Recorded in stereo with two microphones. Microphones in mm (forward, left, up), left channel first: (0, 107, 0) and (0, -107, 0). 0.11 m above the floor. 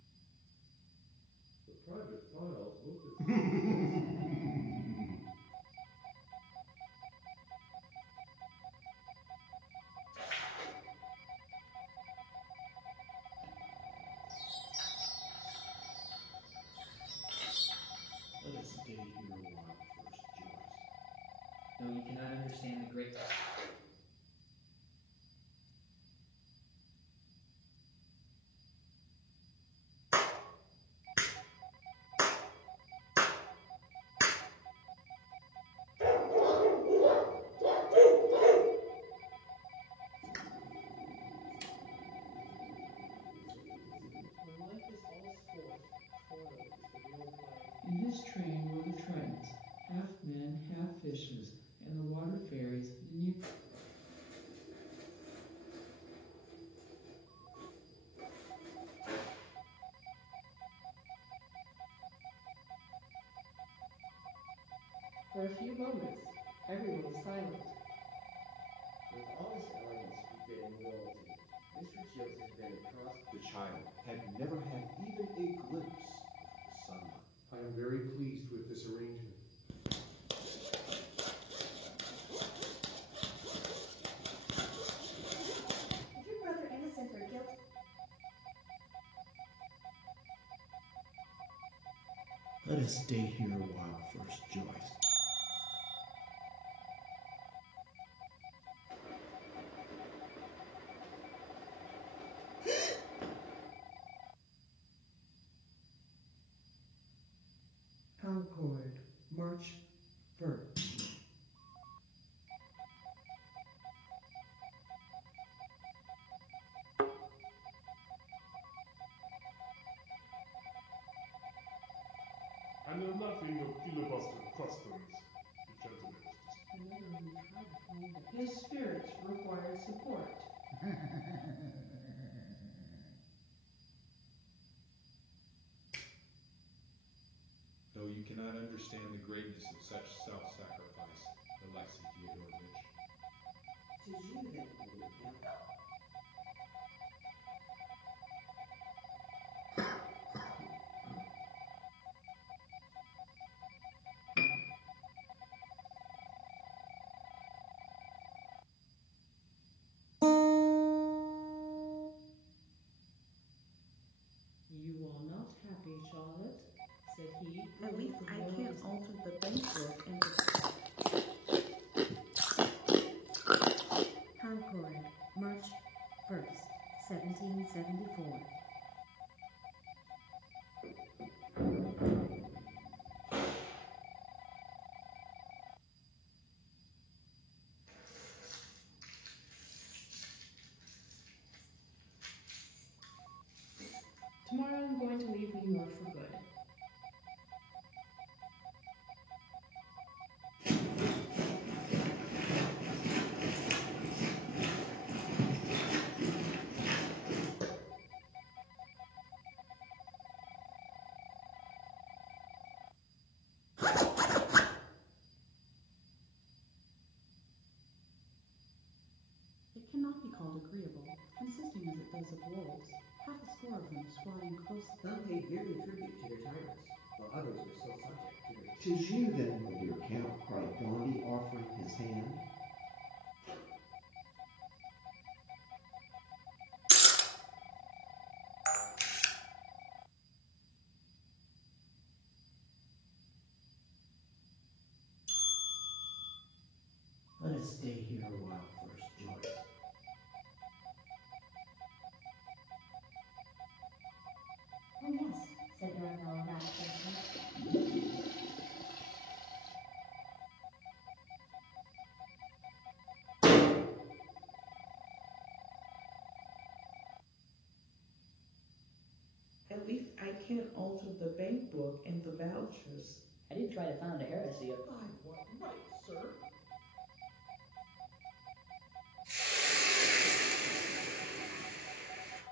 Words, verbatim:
The private files won't display. Let us stay here a while first, Joyce. Though you cannot understand the great... In this train were the Tritons, half men, half fishes, and the water fairies, the new... For a few moments, everyone was silent. With all his elegance befitting royalty, Mister Chills had been across... The child had never had even a glimpse of the sunlight. I am very pleased with this arrangement. Is your brother innocent or guilty? Let us stay here a while first, Joyce. Concord, March first. I know nothing of filibuster customs, the gentleman was disputing. Another who tried to find that his spirits required support. Though you cannot understand the greatness of such self-sacrifice, Alexei Theodorovich. Tis you then, Older Count. You are not happy, Charlotte, said he. At least I can't alter the bankbook and the... Concord, March first, seventeen seventy-four. Tomorrow I'm going to leave New York for good. It cannot be called agreeable, consisting as it does of wolves, half a score of them squatting close. Some paid yearly tribute to their tyrants, while others were still subject to their... "'Tis you then, my dear Count," cried Gandhi, offering his hand. Let us stay here a while first, Joyce. Oh yes, said Arabella rapturously. At least I can't alter the bank book and the vouchers. I did try to found a heresy of... By what right, sir?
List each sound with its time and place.
1.7 s a man speaking: 35° right (ahead or behind), 1.9 m
3.2 s laughter: 5° left (ahead or behind), 1.8 m
10.2 s a splash: 65° left (ahead or behind), 4.5 m
13.3 s a chime: 30° right (ahead or behind), 4.5 m
18.4 s a man speaking: 30° right (ahead or behind), 3 m
21.8 s a man speaking: 45° left (ahead or behind), 3 m
23.1 s a splash: 50° right (ahead or behind), 2.5 m
30.1 s a clap: 10° right (ahead or behind), 0.9 m
36.0 s a dog barking: 75° right (ahead or behind), 6 m
40.2 s a pop: 55° right (ahead or behind), 1.1 m
44.4 s a woman speaking: 25° right (ahead or behind), 4.5 m
47.8 s a woman speaking: 55° left (ahead or behind), 3 m
53.4 s keys jangling: 65° right (ahead or behind), 4.5 m
59.1 s a gunshot: 10° left (ahead or behind), 6 m
65.3 s a woman speaking: 20° right (ahead or behind), 3.5 m
69.1 s a man speaking: 55° right (ahead or behind), 4.5 m
73.3 s a man speaking: 10° right (ahead or behind), 2.5 m
77.5 s a man speaking: 55° right (ahead or behind), 3.5 m
79.7 s a zipper: 30° right (ahead or behind), 1.0 m
86.2 s a woman speaking: 30° right (ahead or behind), 2.5 m
92.7 s a man speaking: 35° right (ahead or behind), 1.3 m
95.0 s a bell: 35° right (ahead or behind), 0.9 m
98.9 s a pop: 5° right (ahead or behind), 5.5 m
102.7 s a gasp: 35° left (ahead or behind), 0.7 m
108.2 s a woman speaking: 55° right (ahead or behind), 2 m
110.8 s a clunk: 20° left (ahead or behind), 1.3 m
117.0 s a thud: 70° right (ahead or behind), 0.7 m
122.9 s a man speaking: 20° left (ahead or behind), 2.5 m
126.7 s a woman speaking: 55° right (ahead or behind), 4 m
128.3 s a woman speaking: 45° left (ahead or behind), 4 m
130.7 s laughter: 15° right (ahead or behind), 1.3 m
135.9 s a finger snap: 5° left (ahead or behind), 2 m
137.9 s a man speaking: 30° right (ahead or behind), 1.9 m
144.0 s a woman speaking: 65° right (ahead or behind), 2.5 m
145.4 s dripping: 75° right (ahead or behind), 6.5 m
149.8 s a cough: 15° left (ahead or behind), 1.2 m
154.4 s a piano: 70° left (ahead or behind), 0.5 m
160.2 s a guitar: 25° right (ahead or behind), 1.3 m
164.7 s a woman speaking: 35° left (ahead or behind), 1.4 m
167.8 s a woman speaking: 10° right (ahead or behind), 1.1 m
169.4 s chewing: 10° right (ahead or behind), 0.7 m
174.4 s a woman speaking: 10° left (ahead or behind), 1.3 m
180.8 s a thud: 60° right (ahead or behind), 3 m
183.3 s a gunshot: 10° right (ahead or behind), 2.5 m
187.9 s keys jangling: 40° right (ahead or behind), 2.5 m
194.5 s a woman speaking: 40° left (ahead or behind), 2 m
200.7 s a rattle: 45° right (ahead or behind), 2.5 m
207.6 s a clap: 30° right (ahead or behind), 4 m
213.8 s a zipper: 15° left (ahead or behind), 0.7 m
219.8 s a woman speaking: 25° right (ahead or behind), 1.4 m
225.0 s a man speaking: 50° left (ahead or behind), 2 m
228.8 s a woman speaking: 35° left (ahead or behind), 1.9 m
233.4 s a microwave: 40° right (ahead or behind), 2.5 m
236.9 s breaking glass: 30° right (ahead or behind), 0.9 m
238.7 s a camera shutter: 50° left (ahead or behind), 0.8 m
245.3 s a bell: 35° right (ahead or behind), 3 m
247.4 s a man speaking: 30° left (ahead or behind), 4 m
249.4 s a cowbell: 40° left (ahead or behind), 1.0 m
255.0 s a woman speaking: 30° left (ahead or behind), 6 m
256.6 s a toilet flushing: 45° left (ahead or behind), 0.9 m
263.4 s a door slam: 20° right (ahead or behind), 3 m
269.7 s a woman speaking: 45° right (ahead or behind), 2.5 m
273.5 s a man speaking: 5° right (ahead or behind), 2.5 m
274.9 s a woman speaking: 25° left (ahead or behind), 3 m
279.3 s a hiss: 50° right (ahead or behind), 1.0 m